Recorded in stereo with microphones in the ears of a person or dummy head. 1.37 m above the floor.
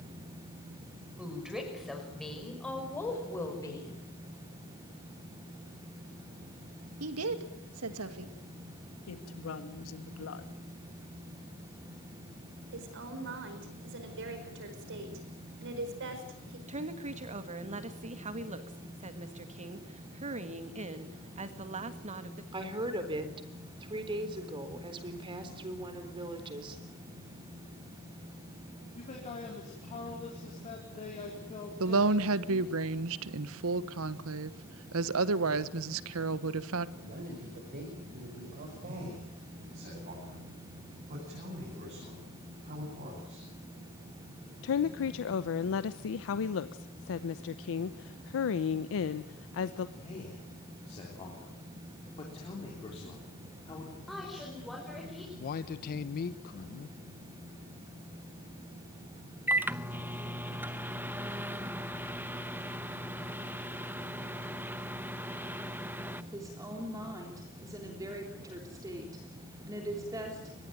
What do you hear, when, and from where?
1.2 s a woman speaking: centre (ahead or behind), 6 m; by 4.0 s 25° left (ahead or behind), 5 m
7.0 s a woman speaking: 85° right, 2.5 m
9.1 s a woman speaking: 75° left (ahead or behind), 2 m
12.7 s a woman speaking: 60° right (ahead or behind), 5 m
16.7 s a woman speaking: 30° right (ahead or behind), 1.9 m
22.5 s a woman speaking: 30° right (ahead or behind), 4 m
28.9 s a man speaking: 40° left (ahead or behind), 4 m
31.8 s a woman speaking: 75° right (ahead or behind), 1.2 m
37.0 s a man speaking: 45° right (ahead or behind), 5 m
38.8 s a man speaking: 45° right (ahead or behind), 9.5 m
44.6 s a woman speaking: 70° left (ahead or behind), 0.8 m
50.0 s a man speaking: 30° left (ahead or behind), 3.5 m
54.1 s a woman speaking: 5° left (ahead or behind), 4.5 m
55.4 s a man speaking: 50° left (ahead or behind), 0.9 m
59.5 s a microwave: 5° right (ahead or behind), 0.9 m
66.3 s a woman speaking: 20° right (ahead or behind), 3.5 m